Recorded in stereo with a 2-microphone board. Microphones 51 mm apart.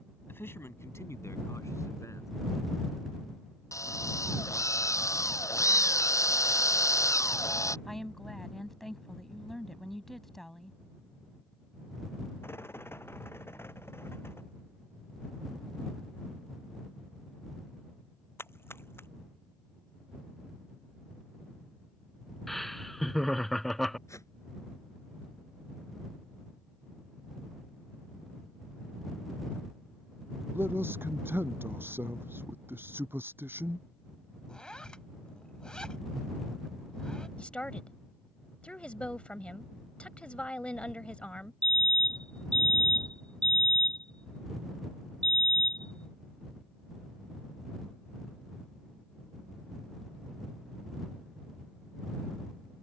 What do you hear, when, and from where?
0.3 s a man speaking: 45° left (ahead or behind); by 2.3 s 75° left (ahead or behind)
3.7 s a drill: 85° left
7.9 s a woman speaking: 5° left (ahead or behind)
12.4 s a rattle: 50° left (ahead or behind)
18.4 s a splash: 50° left (ahead or behind)
22.5 s laughter: 5° left (ahead or behind)
24.1 s a whoosh: 75° left (ahead or behind)
30.5 s a man speaking: 45° right (ahead or behind)
34.5 s a zipper: 15° left (ahead or behind)
37.4 s a woman speaking: 25° left (ahead or behind)
41.6 s a fire alarm: 20° left (ahead or behind)